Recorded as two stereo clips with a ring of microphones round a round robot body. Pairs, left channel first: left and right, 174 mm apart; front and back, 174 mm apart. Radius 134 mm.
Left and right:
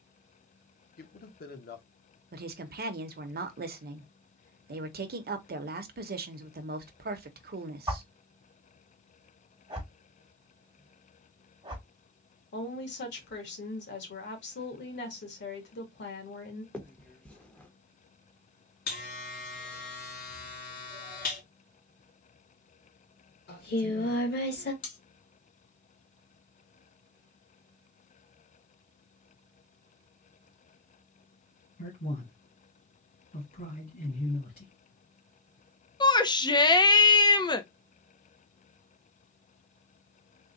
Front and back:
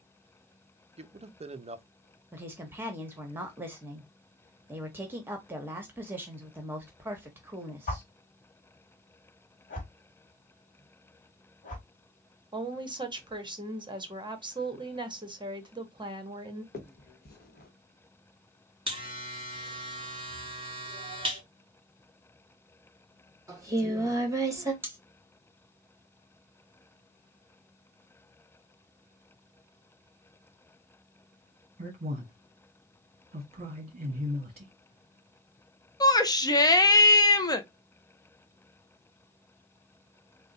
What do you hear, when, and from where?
1.0 s a man speaking: 125° left, 0.7 m
2.3 s a woman speaking: 100° right, 0.8 m
7.9 s a whoosh: 30° right, 1.5 m
12.5 s a woman speaking: 115° left, 1.3 m
16.7 s a finger snap: 5° left, 1.1 m
18.9 s a buzzer: 125° left, 2 m
23.5 s singing: 110° left, 1.7 m
24.8 s cutlery clinking: 100° left, 1.6 m
31.8 s a man speaking: 130° left, 1.5 m
36.0 s a shout: 50° left, 0.7 m